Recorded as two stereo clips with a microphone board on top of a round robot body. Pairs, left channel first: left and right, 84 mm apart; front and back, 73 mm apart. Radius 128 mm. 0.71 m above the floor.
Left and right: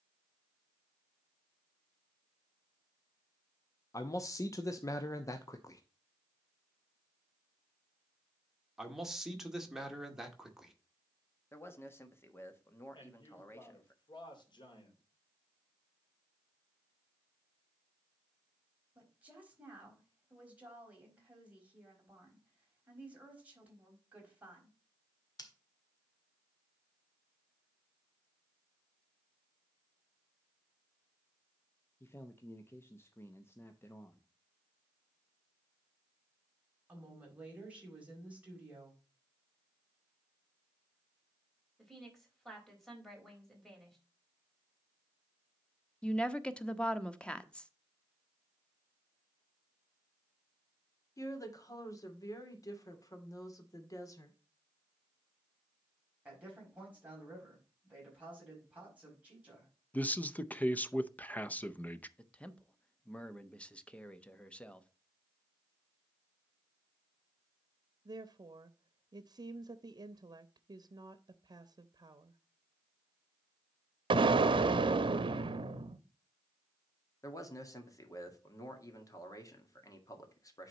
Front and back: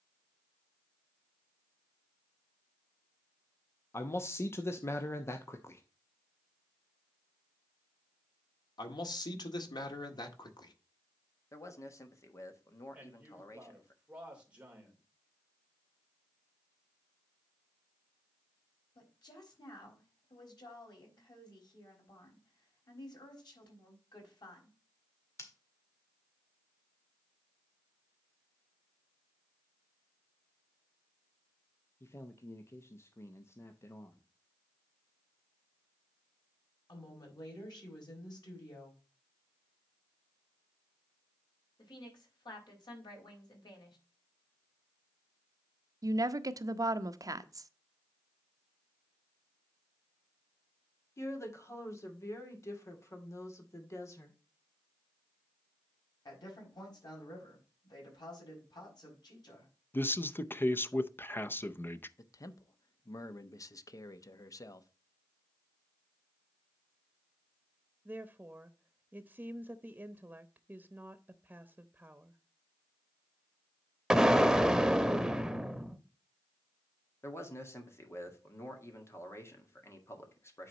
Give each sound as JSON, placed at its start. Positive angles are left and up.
{"t": 3.9, "sound": "a man speaking", "azimuth_deg": 50, "distance_m": 0.8}
{"t": 8.8, "sound": "a man speaking", "azimuth_deg": -5, "distance_m": 1.9}
{"t": 11.5, "sound": "a man speaking", "azimuth_deg": 35, "distance_m": 1.6}
{"t": 12.9, "sound": "a man speaking", "azimuth_deg": 110, "distance_m": 2.5}
{"t": 18.9, "sound": "a woman speaking", "azimuth_deg": -20, "distance_m": 4.0}
{"t": 25.4, "sound": "scissors", "azimuth_deg": 50, "distance_m": 1.8}
{"t": 32.0, "sound": "a man speaking", "azimuth_deg": 40, "distance_m": 0.9}
{"t": 36.9, "sound": "a woman speaking", "azimuth_deg": -20, "distance_m": 4.5}
{"t": 41.8, "sound": "a woman speaking", "azimuth_deg": 5, "distance_m": 4.0}
{"t": 46.0, "sound": "a woman speaking", "azimuth_deg": 165, "distance_m": 0.9}
{"t": 51.2, "sound": "a woman speaking", "azimuth_deg": 45, "distance_m": 2.5}
{"t": 56.2, "sound": "a man speaking", "azimuth_deg": -20, "distance_m": 4.5}
{"t": 59.9, "sound": "a man speaking", "azimuth_deg": 35, "distance_m": 0.8}
{"t": 62.2, "sound": "a man speaking", "azimuth_deg": 15, "distance_m": 1.0}
{"t": 68.0, "sound": "a woman speaking", "azimuth_deg": -115, "distance_m": 0.8}
{"t": 74.1, "sound": "an explosion", "azimuth_deg": -95, "distance_m": 0.7}
{"t": 77.2, "sound": "a man speaking", "azimuth_deg": 50, "distance_m": 2.0}